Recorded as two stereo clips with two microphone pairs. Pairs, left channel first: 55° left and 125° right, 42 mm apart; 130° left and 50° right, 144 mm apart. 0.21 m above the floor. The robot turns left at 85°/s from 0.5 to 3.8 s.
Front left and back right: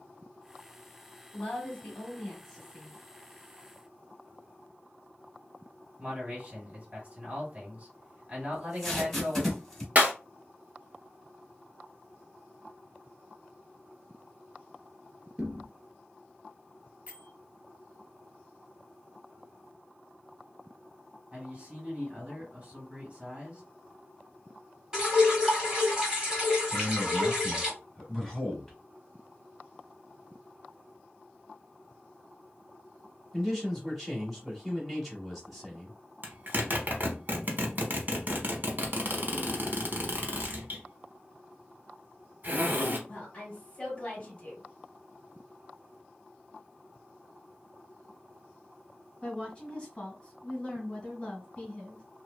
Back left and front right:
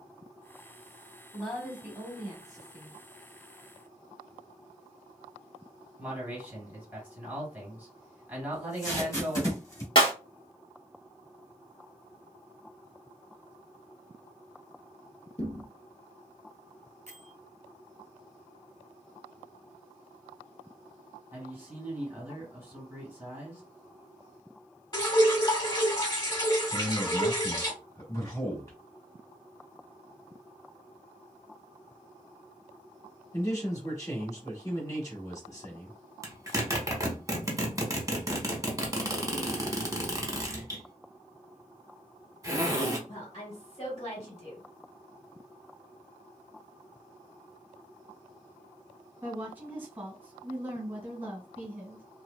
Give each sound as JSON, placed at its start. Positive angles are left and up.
{"t": 1.3, "sound": "a woman speaking", "azimuth_deg": 60, "distance_m": 1.2}
{"t": 6.0, "sound": "a man speaking", "azimuth_deg": -115, "distance_m": 1.4}
{"t": 8.5, "sound": "tape being pulled", "azimuth_deg": 125, "distance_m": 1.4}
{"t": 9.9, "sound": "breaking glass", "azimuth_deg": -175, "distance_m": 0.8}
{"t": 15.4, "sound": "a thud", "azimuth_deg": 170, "distance_m": 1.3}
{"t": 17.1, "sound": "a bell", "azimuth_deg": -80, "distance_m": 0.6}
{"t": 21.3, "sound": "a man speaking", "azimuth_deg": -110, "distance_m": 1.6}
{"t": 24.9, "sound": "dripping", "azimuth_deg": 170, "distance_m": 1.9}
{"t": 26.7, "sound": "a man speaking", "azimuth_deg": 115, "distance_m": 1.5}
{"t": 33.3, "sound": "a man speaking", "azimuth_deg": 140, "distance_m": 1.3}
{"t": 36.2, "sound": "a zipper", "azimuth_deg": -110, "distance_m": 0.7}
{"t": 43.1, "sound": "a woman speaking", "azimuth_deg": 115, "distance_m": 1.4}
{"t": 49.2, "sound": "a woman speaking", "azimuth_deg": 15, "distance_m": 1.3}